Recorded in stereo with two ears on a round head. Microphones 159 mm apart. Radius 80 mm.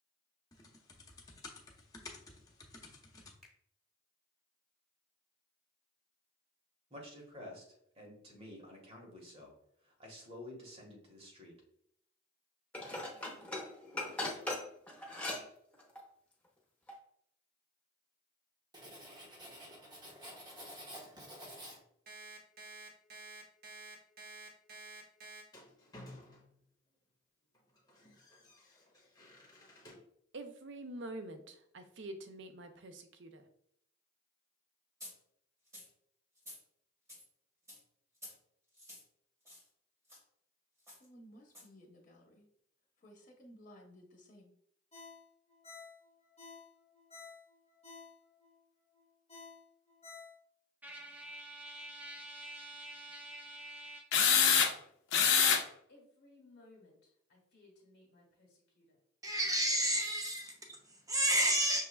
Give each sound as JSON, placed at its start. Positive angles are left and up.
{"t": 0.5, "sound": "typing on a keyboard", "side_deg": 20, "distance_m": 0.6}
{"t": 3.4, "sound": "a finger snap", "side_deg": 0, "distance_m": 0.8}
{"t": 6.9, "sound": "a man speaking", "side_deg": -35, "distance_m": 1.5}
{"t": 12.7, "sound": "dishes clattering", "side_deg": 5, "distance_m": 0.8}
{"t": 18.7, "sound": "writing", "side_deg": -20, "distance_m": 0.9}
{"t": 22.1, "sound": "an alarm clock", "side_deg": -55, "distance_m": 0.9}
{"t": 25.5, "sound": "a rattle", "side_deg": 20, "distance_m": 1.2}
{"t": 30.3, "sound": "a woman speaking", "side_deg": -60, "distance_m": 0.5}
{"t": 35.0, "sound": "a dropped coin", "side_deg": -15, "distance_m": 2.5}
{"t": 41.0, "sound": "a woman speaking", "side_deg": 40, "distance_m": 0.8}
{"t": 44.9, "sound": "a ringtone", "side_deg": 35, "distance_m": 1.3}
{"t": 50.8, "sound": "a trumpet", "side_deg": -10, "distance_m": 0.5}
{"t": 54.1, "sound": "a drill", "side_deg": 75, "distance_m": 0.8}
{"t": 55.9, "sound": "a woman speaking", "side_deg": 65, "distance_m": 1.9}
{"t": 59.2, "sound": "a baby crying", "side_deg": -20, "distance_m": 0.7}